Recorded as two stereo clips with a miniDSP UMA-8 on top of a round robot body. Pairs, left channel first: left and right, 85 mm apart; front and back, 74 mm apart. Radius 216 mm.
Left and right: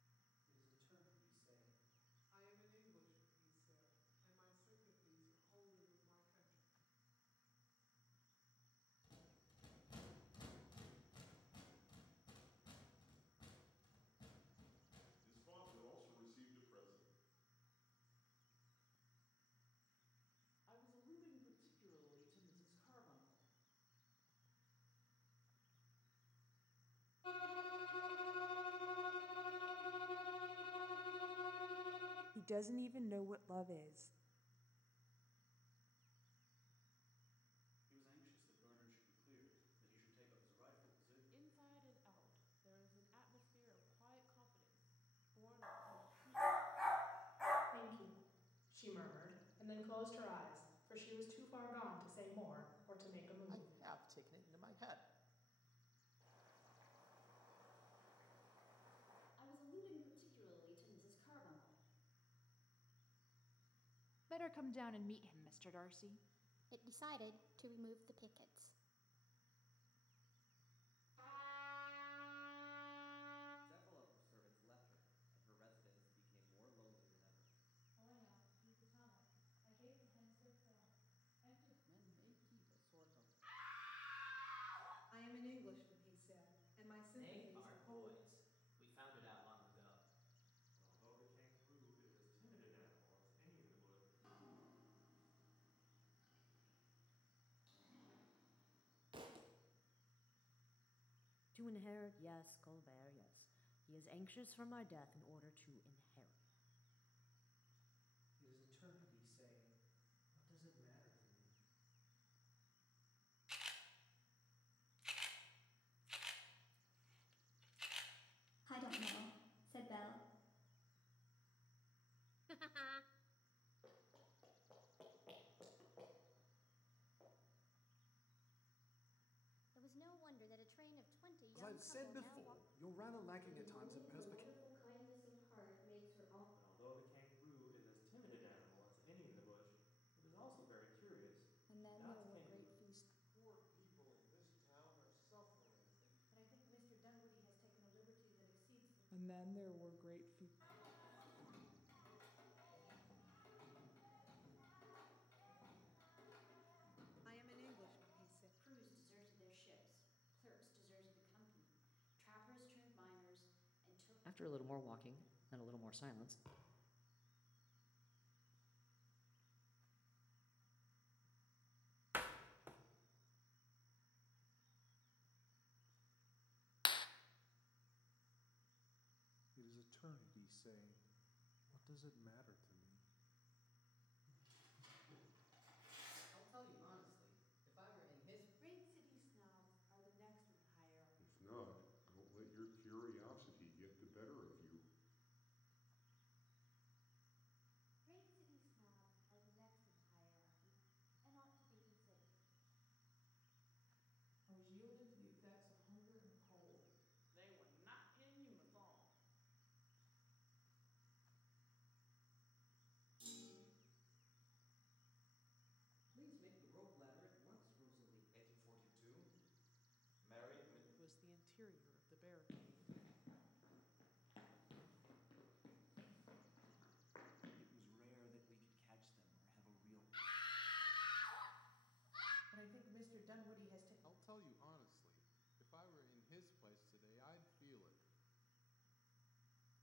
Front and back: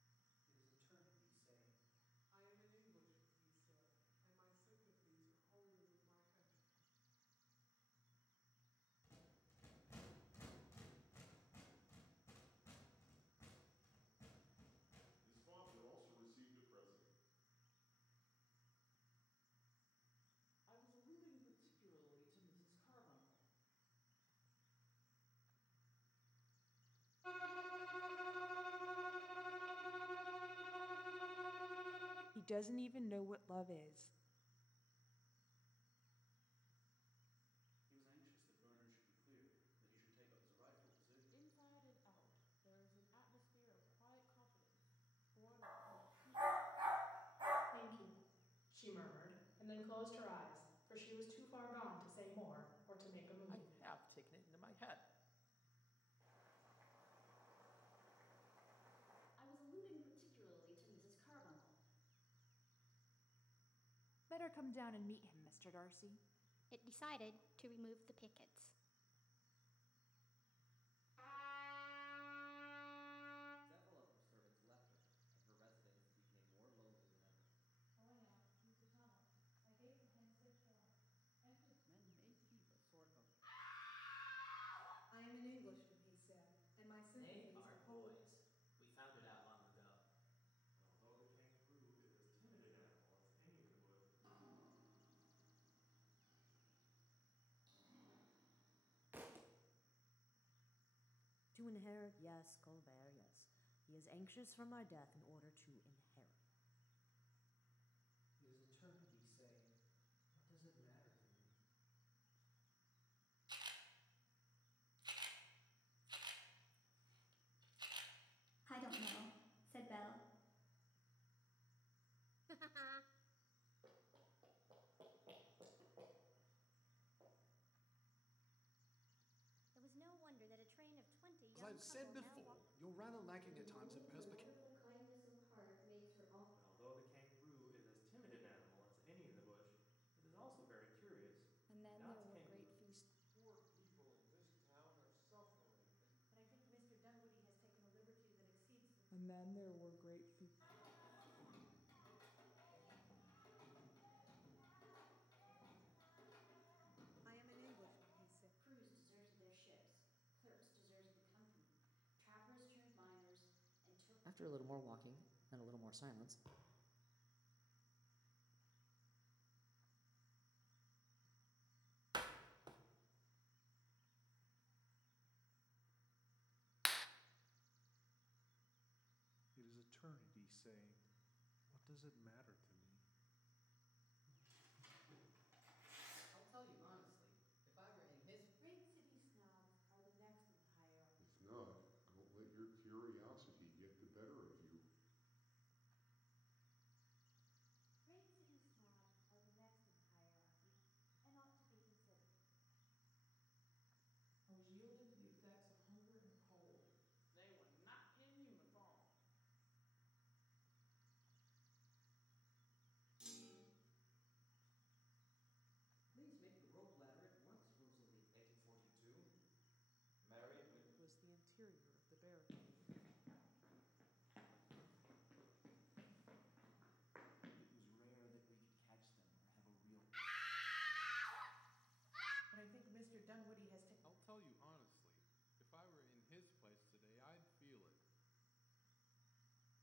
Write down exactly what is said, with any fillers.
There's a turn to be saying, I am in English, he said, and my sympathies are wholly with my country. His father also received a present. I was alluding particularly to Missus Carbuncle. He doesn't even know what love is. He was anxious that Bernard should be cleared, that he should take up his rightful position. Inside and out, there is an atmosphere of quiet confidence, born of Thank you, she murmured, and then closed her eyes, for she was too far gone to say more or to make a move. I have taken it into my head. I was alluding particularly to Missus Carbuncle. Better come down and meet him, Mister Darcy. It decided to remove the pickets. Several of her servants left her, and her residence became more lonely than ever. Oh yeah, he's the tunnel. I gave him his form. Men may keep a sort of... I am an Englishman, he said, and my sympathies are boys. We found it out long ago. Although the kangaroo is as timid an animal as any in the woods. To inherit, yes, Colbert, yes. He is anxious for my death in order to inherit. He was a turn to be saying, what does it matter to me? I don't know, said Belle. It was no wonder that a train of twenty young As I've said before, you're rather lacking at times in perspective. Kindness of heart makes her awful. Although the kangaroo is as timid an animal as any in the bush, it is also very curious. And then there were a great feast. Poor people in this town are suffering. And I think Mister Dunwoody has taken a liberty that exceeds them. And then there were great feast. I am an Englishman, he said. Crews deserted their ships. Clerks deserted the company. Trappers turned miners and took... After a little more walking and a little more silence... It is eternity saying, what does it matter to me? I'll tell you honestly, if I were in his... Great city snobs are the next in the hierarchy. If not, don't let your curiosity get the better of you. Great city snobs are the next in the hierarchy, and ought to be considered. I was yielded to the effects of hunger and cold. They were not in uniform. Please make the rope ladder at once, Rosalie. eighteen forty-two. Mary was the interior of the barricade. It was rare that we could catch them or have a real... But I think Mister Dunwoody has taken... I'll tell you honestly, if I were in his place today, I'd feel it.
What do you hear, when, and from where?
0.5 s a man speaking: 120° right, 4.5 m
2.3 s a woman speaking: 155° right, 5 m
9.0 s a rattle: 55° left, 3 m
15.2 s a man speaking: 165° left, 4.5 m
20.7 s a woman speaking: 25° left, 2.5 m
27.2 s a violin: 80° left, 1.2 m
32.4 s a woman speaking: 70° right, 0.5 m
37.9 s a man speaking: 155° right, 4.5 m
41.3 s a woman speaking: 15° right, 1.8 m
45.6 s a dog barking: straight behind, 2.5 m
47.7 s a woman speaking: 35° left, 3.5 m
53.5 s a man speaking: 60° right, 1.0 m
56.2 s boiling: 130° right, 3.5 m
59.4 s a woman speaking: 75° left, 2.5 m
64.3 s a woman speaking: 20° left, 0.6 m
66.7 s a woman speaking: 75° right, 0.6 m
71.2 s a trumpet: 80° right, 3.5 m
73.7 s a man speaking: 160° left, 1.5 m
78.0 s a woman speaking: 175° left, 4.5 m
81.8 s a man speaking: 110° right, 1.6 m
83.4 s a scream: 15° right, 1.2 m
85.1 s a woman speaking: 10° left, 3.5 m
87.1 s a man speaking: 20° right, 6 m
90.8 s a man speaking: 165° right, 6.5 m
94.1 s dripping: 175° right, 2.5 m
99.1 s a thud: 115° right, 0.5 m
101.5 s a woman speaking: 30° left, 0.6 m
108.4 s a man speaking: straight ahead, 5.5 m
113.5 s a camera shutter: 175° right, 1.3 m
118.7 s a woman speaking: 65° left, 2 m
122.5 s laughter: 165° right, 0.6 m
123.8 s running footsteps: 170° right, 1.2 m; by 127.3 s 175° left, 5.5 m
129.8 s a woman speaking: 130° left, 0.7 m
131.6 s a man speaking: 80° left, 1.2 m
133.4 s a woman speaking: 155° left, 2.5 m
136.6 s a man speaking: 90° left, 2.5 m
141.7 s a woman speaking: 95° left, 1.3 m
143.1 s a man speaking: 135° left, 4 m
146.3 s a woman speaking: 125° left, 2.5 m
149.1 s a woman speaking: 10° right, 0.8 m
150.6 s singing: 30° left, 4 m
157.2 s a woman speaking: 170° left, 1.3 m
158.6 s a woman speaking: 175° left, 2.5 m
164.2 s a man speaking: 165° left, 0.7 m
166.4 s a thud: 170° left, 0.5 m
172.1 s a door slam: 160° right, 0.9 m
176.8 s a clap: 85° left, 0.6 m
179.6 s a man speaking: 80° left, 0.7 m
184.3 s tearing paper: 130° right, 4 m
186.3 s a man speaking: 145° right, 4.5 m
188.6 s a woman speaking: 175° right, 3 m
191.2 s a man speaking: 155° left, 1.7 m
198.1 s a woman speaking: 25° right, 6 m
204.5 s a woman speaking: 150° right, 5 m
207.3 s a woman speaking: 30° right, 3 m
213.2 s a clunk: 100° right, 2.0 m
216.1 s a woman speaking: 55° right, 5.5 m
218.3 s a man speaking: 170° left, 4.5 m
220.9 s a woman speaking: 175° right, 1.0 m
222.5 s running footsteps: 20° left, 0.6 m; by 227.5 s 120° left, 3 m
227.6 s a man speaking: 10° right, 2.5 m
230.1 s a scream: 85° left, 0.8 m
232.5 s a woman speaking: 125° right, 2 m
234.0 s a man speaking: 60° left, 0.9 m